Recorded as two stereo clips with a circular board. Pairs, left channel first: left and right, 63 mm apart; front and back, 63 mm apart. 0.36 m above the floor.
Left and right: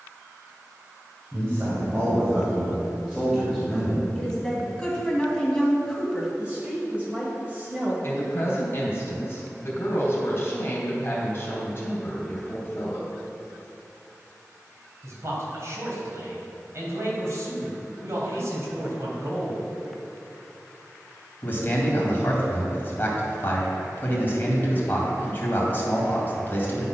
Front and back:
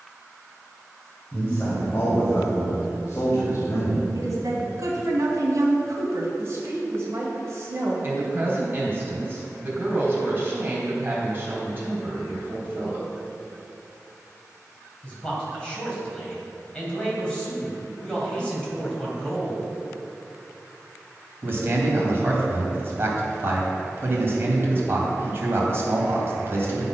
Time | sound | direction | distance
1.3 | a man speaking | 55° right | 2 m
4.2 | a woman speaking | 165° left | 2.5 m
6.4 | a woman speaking | 155° right | 2 m
8.0 | a woman speaking | 130° left | 3 m
15.0 | a man speaking | 70° right | 2.5 m
21.4 | a man speaking | 140° left | 2.5 m